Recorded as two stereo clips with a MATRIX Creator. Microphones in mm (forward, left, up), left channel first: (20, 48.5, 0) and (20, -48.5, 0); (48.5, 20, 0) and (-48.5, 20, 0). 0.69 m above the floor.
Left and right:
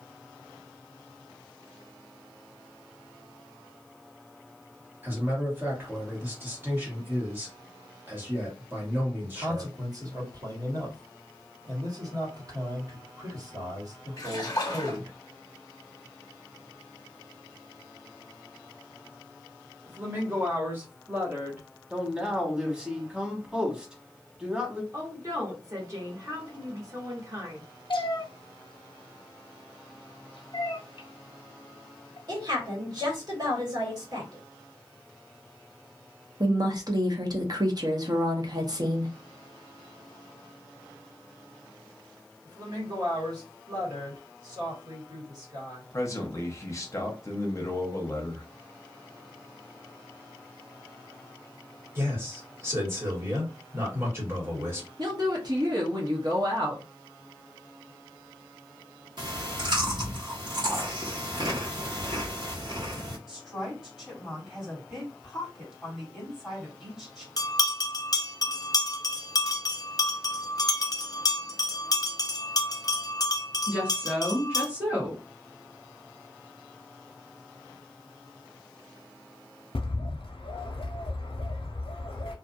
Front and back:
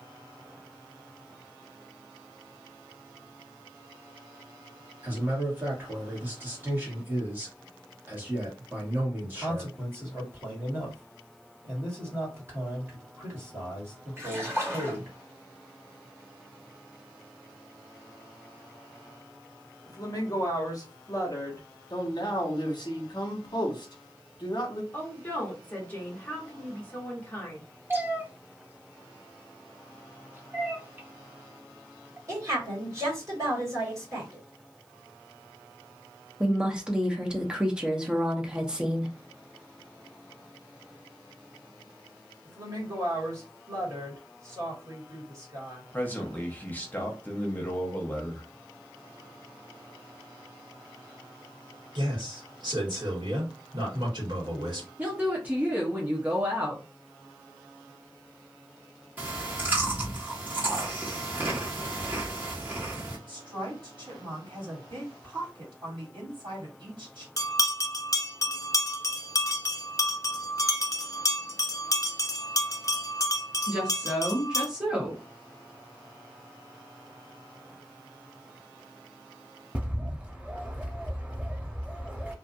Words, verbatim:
As a matter of fact, however, this distinction is, as yet, by no means sharp. Consequences are plain enough, and this is not the time to criticize the whole code. Flamingo hours fluttered. Don't now, Lucy. Come post. Do not look. Oh, don't, said Jane. How can you be so unkind? It happened just about as I expected. We must leave her to the creatures Veronica had seen. Flamingo hours fluttered softly through the sky. Presently, he stopped in the middle of a letter. Yes, said Sylvia, not much above a whisper. He'll do it to you when you go out. Striped chipmunk has a big pocket on the inside of each chip. Just so, just so.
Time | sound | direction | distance
5.0 | a man speaking | 130° right | 1.3 m
9.2 | a man speaking | 125° right | 1.7 m
14.2 | a splash | 125° left | 1.2 m
19.9 | a woman speaking | 30° right | 0.9 m
21.9 | a man speaking | 15° right | 1.1 m
24.9 | a woman speaking | 60° right | 1.1 m
27.9 | a cat meowing | 110° left | 0.6 m
32.3 | a woman speaking | 125° right | 1.6 m
36.4 | a woman speaking | 105° right | 0.6 m
42.5 | a woman speaking | 130° right | 1.6 m
45.9 | a man speaking | 60° left | 0.8 m
52.0 | a man speaking | 150° right | 1.6 m
55.0 | a woman speaking | 110° right | 0.8 m
59.2 | chewing | 110° right | 1.3 m
63.3 | a woman speaking | 170° right | 2 m
67.4 | a bell | 50° left | 0.6 m
73.7 | a woman speaking | 110° right | 0.9 m
79.8 | a bird | 105° left | 0.8 m